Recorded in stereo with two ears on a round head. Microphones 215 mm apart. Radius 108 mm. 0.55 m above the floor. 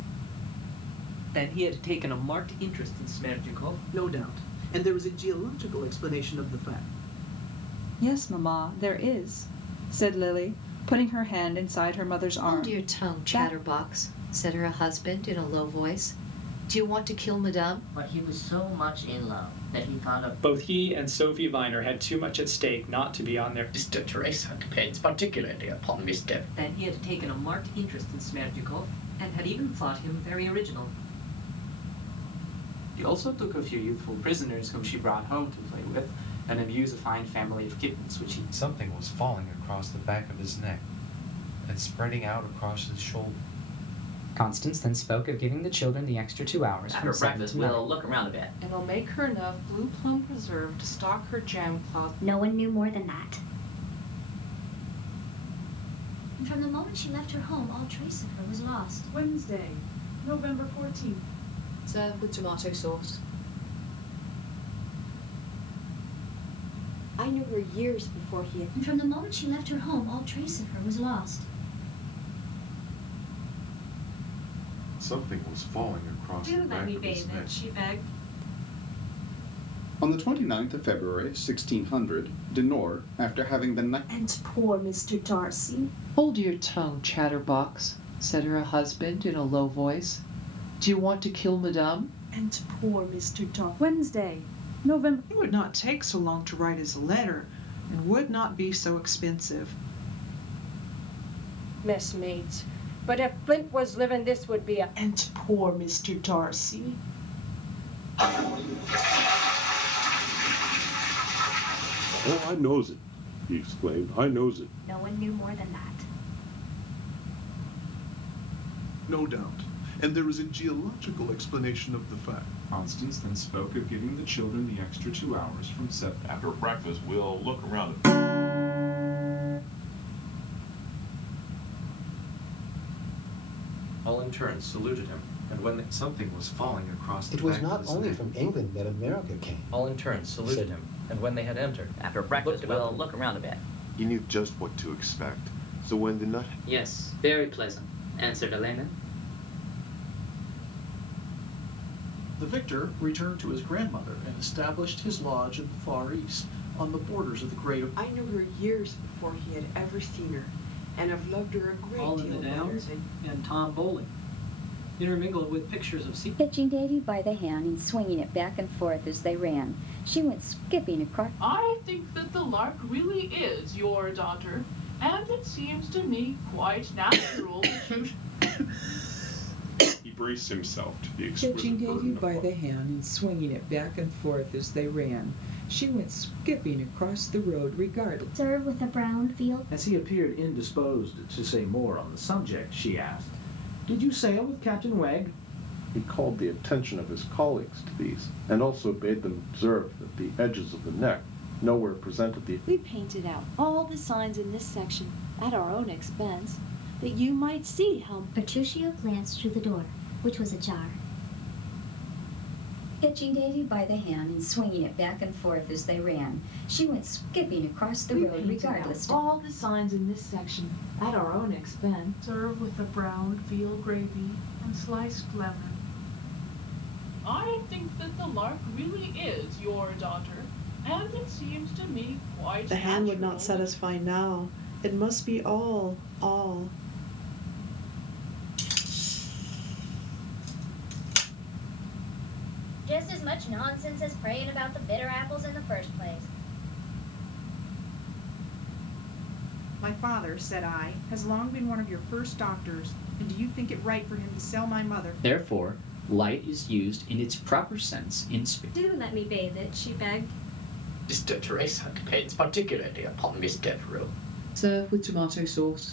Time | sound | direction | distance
1.3 | a man speaking | 40° right (ahead or behind) | 1.4 m
3.9 | a man speaking | 10° left (ahead or behind) | 1.5 m
8.0 | a woman speaking | 20° left (ahead or behind) | 0.9 m
12.5 | a woman speaking | 40° left (ahead or behind) | 1.6 m
17.9 | a man speaking | 75° left (ahead or behind) | 4 m
20.4 | a man speaking | 25° right (ahead or behind) | 1.4 m
23.7 | a man speaking | 40° left (ahead or behind) | 3 m
26.6 | a man speaking | 50° left (ahead or behind) | 3.5 m
33.0 | a man speaking | 75° left (ahead or behind) | 3 m
38.5 | a man speaking | 40° left (ahead or behind) | 2.5 m
44.4 | a man speaking | 20° left (ahead or behind) | 1.3 m
46.9 | a man speaking | 55° left (ahead or behind) | 2 m
48.6 | a woman speaking | 55° left (ahead or behind) | 2.0 m
52.2 | a woman speaking | 45° left (ahead or behind) | 1.6 m
56.4 | a woman speaking | 60° left (ahead or behind) | 3.5 m
59.1 | a woman speaking | 35° left (ahead or behind) | 3 m
61.9 | a woman speaking | 40° left (ahead or behind) | 3 m
67.2 | a woman speaking | 25° left (ahead or behind) | 0.9 m
68.8 | a woman speaking | 30° left (ahead or behind) | 4.5 m
75.0 | a man speaking | 10° left (ahead or behind) | 1.9 m
76.4 | a woman speaking | 75° left (ahead or behind) | 4.5 m
80.0 | a man speaking | 20° left (ahead or behind) | 1.2 m
84.1 | a woman speaking | 15° left (ahead or behind) | 1.9 m
86.2 | a woman speaking | 15° left (ahead or behind) | 0.7 m
92.3 | a woman speaking | 45° right (ahead or behind) | 1.1 m
93.8 | a woman speaking | 10° right (ahead or behind) | 0.8 m
95.3 | a woman speaking | 50° left (ahead or behind) | 1.2 m
101.8 | a woman speaking | centre (ahead or behind) | 0.9 m
105.0 | a woman speaking | 25° left (ahead or behind) | 1.6 m
108.2 | a toilet flushing | 50° left (ahead or behind) | 3.5 m
112.2 | a man speaking | 15° right (ahead or behind) | 0.6 m
114.8 | a woman speaking | 45° left (ahead or behind) | 3 m
119.1 | a man speaking | 60° left (ahead or behind) | 1.2 m
122.7 | a man speaking | 30° left (ahead or behind) | 4 m
126.2 | a man speaking | 20° left (ahead or behind) | 1.5 m
128.0 | a guitar | 10° right (ahead or behind) | 0.6 m
134.1 | a man speaking | 70° left (ahead or behind) | 3 m
135.9 | a man speaking | 70° left (ahead or behind) | 4.5 m
137.3 | a man speaking | 15° left (ahead or behind) | 2.5 m
139.7 | a man speaking | centre (ahead or behind) | 1.9 m
142.0 | a man speaking | 10° left (ahead or behind) | 0.9 m
144.0 | a man speaking | 10° left (ahead or behind) | 0.7 m
146.7 | a man speaking | 50° left (ahead or behind) | 2.5 m
152.4 | a man speaking | 70° left (ahead or behind) | 4.5 m
158.0 | a woman speaking | 55° left (ahead or behind) | 1.9 m
162.0 | a man speaking | 70° left (ahead or behind) | 4.5 m
166.4 | a woman speaking | 5° right (ahead or behind) | 0.7 m
171.4 | a woman speaking | 65° left (ahead or behind) | 3.5 m
177.1 | a cough | 40° right (ahead or behind) | 0.9 m
180.0 | a man speaking | 35° left (ahead or behind) | 1.2 m
181.4 | a woman speaking | 40° right (ahead or behind) | 1.1 m
188.3 | a woman speaking | 25° right (ahead or behind) | 1.1 m
189.7 | a man speaking | 55° left (ahead or behind) | 1.0 m
195.9 | a man speaking | 5° left (ahead or behind) | 1.0 m
202.7 | a woman speaking | 25° right (ahead or behind) | 0.8 m
208.3 | a woman speaking | 60° left (ahead or behind) | 3.5 m
213.0 | a woman speaking | 65° left (ahead or behind) | 3 m
218.1 | a woman speaking | 55° left (ahead or behind) | 1.7 m
222.2 | a woman speaking | 55° left (ahead or behind) | 4 m
227.2 | a woman speaking | 30° left (ahead or behind) | 2 m
232.7 | a woman speaking | 30° right (ahead or behind) | 1.2 m
238.6 | tape being pulled | 30° left (ahead or behind) | 3 m
242.9 | a woman speaking | 25° left (ahead or behind) | 3 m
249.8 | a woman speaking | 40° left (ahead or behind) | 1.1 m
255.2 | a man speaking | 30° left (ahead or behind) | 1.5 m
258.8 | a woman speaking | 50° left (ahead or behind) | 1.5 m
261.1 | a man speaking | 40° left (ahead or behind) | 4 m
264.6 | a woman speaking | 35° right (ahead or behind) | 1.4 m